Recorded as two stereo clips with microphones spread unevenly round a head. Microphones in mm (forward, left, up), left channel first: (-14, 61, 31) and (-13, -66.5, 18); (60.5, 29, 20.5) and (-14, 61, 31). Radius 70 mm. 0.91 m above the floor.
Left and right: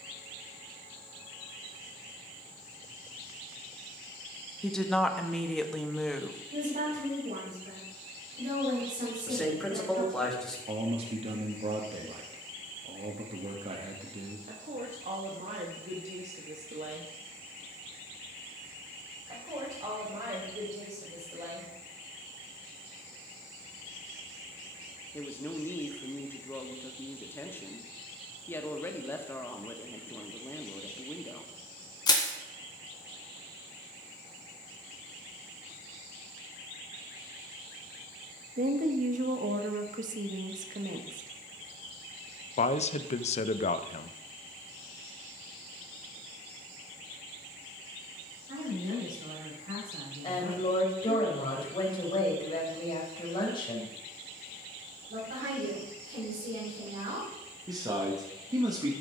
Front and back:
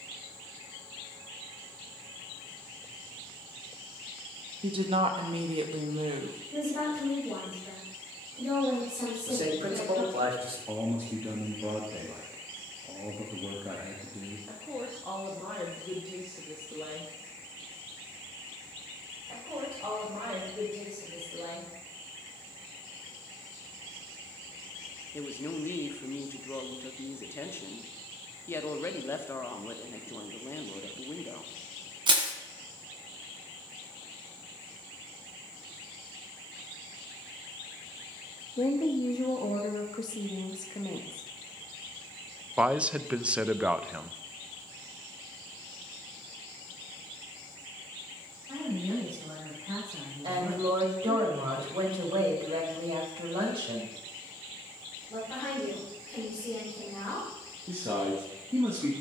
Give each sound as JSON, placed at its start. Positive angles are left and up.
{"t": 4.6, "sound": "a woman speaking", "azimuth_deg": 180, "distance_m": 1.1}
{"t": 6.5, "sound": "a woman speaking", "azimuth_deg": -115, "distance_m": 5.5}
{"t": 9.3, "sound": "a man speaking", "azimuth_deg": 175, "distance_m": 3.0}
{"t": 10.7, "sound": "a man speaking", "azimuth_deg": -130, "distance_m": 1.2}
{"t": 14.5, "sound": "a woman speaking", "azimuth_deg": -110, "distance_m": 1.4}
{"t": 19.3, "sound": "a woman speaking", "azimuth_deg": -140, "distance_m": 4.0}
{"t": 25.1, "sound": "a woman speaking", "azimuth_deg": 15, "distance_m": 1.2}
{"t": 32.1, "sound": "crushing", "azimuth_deg": 145, "distance_m": 1.8}
{"t": 38.6, "sound": "a woman speaking", "azimuth_deg": -65, "distance_m": 1.1}
{"t": 42.6, "sound": "a man speaking", "azimuth_deg": 80, "distance_m": 0.5}
{"t": 48.5, "sound": "a woman speaking", "azimuth_deg": -100, "distance_m": 5.5}
{"t": 50.2, "sound": "a woman speaking", "azimuth_deg": 145, "distance_m": 4.0}
{"t": 55.1, "sound": "a woman speaking", "azimuth_deg": -100, "distance_m": 6.0}
{"t": 57.7, "sound": "a man speaking", "azimuth_deg": -140, "distance_m": 1.4}